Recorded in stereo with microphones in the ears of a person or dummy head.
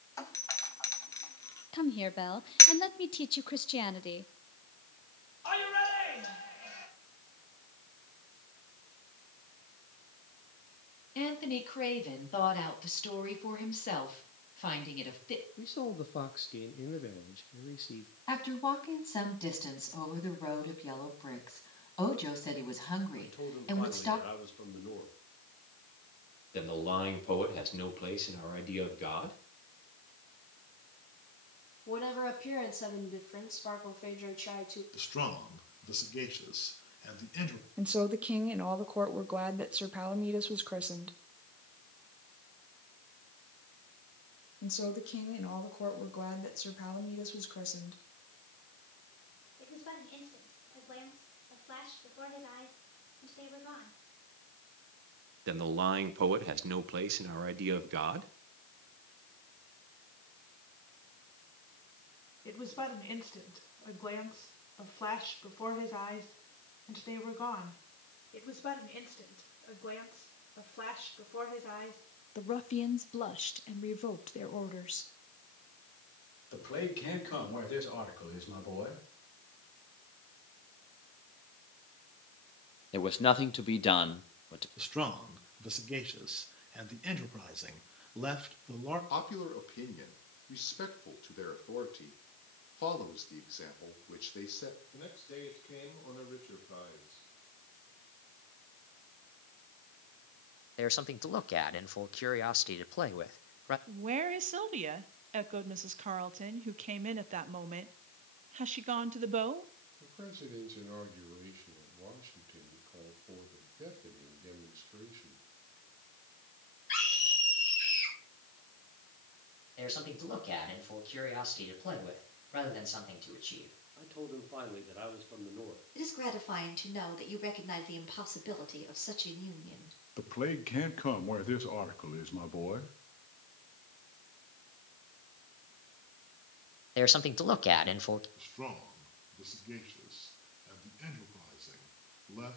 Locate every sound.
0.2 s a doorbell: 10° left (ahead or behind), 0.7 m
1.7 s a woman speaking: 25° left (ahead or behind), 0.7 m
5.4 s a shout: 65° left (ahead or behind), 7 m
11.2 s a woman speaking: 50° left (ahead or behind), 3 m
15.6 s a man speaking: 50° left (ahead or behind), 1.0 m
18.3 s a woman speaking: 25° left (ahead or behind), 3.5 m
23.2 s a man speaking: 75° left (ahead or behind), 2.5 m
26.5 s a man speaking: 50° left (ahead or behind), 3.5 m
31.9 s a woman speaking: 45° left (ahead or behind), 3 m
34.9 s a man speaking: 60° left (ahead or behind), 2.5 m
37.8 s a woman speaking: 5° right (ahead or behind), 1.1 m
44.6 s a woman speaking: 80° left, 2.5 m
49.6 s a woman speaking: 85° left, 5 m
55.5 s a man speaking: 55° right (ahead or behind), 0.9 m
62.5 s a woman speaking: 20° left (ahead or behind), 3.5 m
68.3 s a woman speaking: 65° left (ahead or behind), 3.5 m
72.3 s a woman speaking: 40° left (ahead or behind), 1.0 m
76.5 s a man speaking: 75° left (ahead or behind), 6.5 m
82.9 s a man speaking: 30° left (ahead or behind), 0.9 m
84.8 s a man speaking: centre (ahead or behind), 1.4 m
89.1 s a man speaking: 55° left (ahead or behind), 2.5 m
94.9 s a man speaking: 85° left, 3.5 m
100.8 s a man speaking: 70° left (ahead or behind), 0.6 m
103.9 s a woman speaking: 40° right (ahead or behind), 0.7 m
110.0 s a man speaking: 15° right (ahead or behind), 3 m
116.9 s a scream: 45° left (ahead or behind), 9 m
119.8 s a man speaking: 50° left (ahead or behind), 9.5 m
124.0 s a man speaking: 5° right (ahead or behind), 3 m
126.0 s a woman speaking: 50° left (ahead or behind), 4 m
130.2 s a man speaking: 40° left (ahead or behind), 1.0 m
137.0 s a man speaking: 70° left (ahead or behind), 0.8 m
138.4 s a man speaking: centre (ahead or behind), 2.0 m